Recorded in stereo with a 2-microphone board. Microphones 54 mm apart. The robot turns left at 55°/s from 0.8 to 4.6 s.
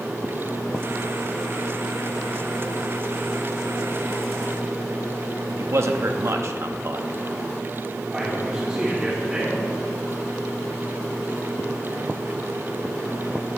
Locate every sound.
5.6 s a man speaking: 55° right (ahead or behind), 0.8 m
8.1 s a man speaking: 20° right (ahead or behind), 2.5 m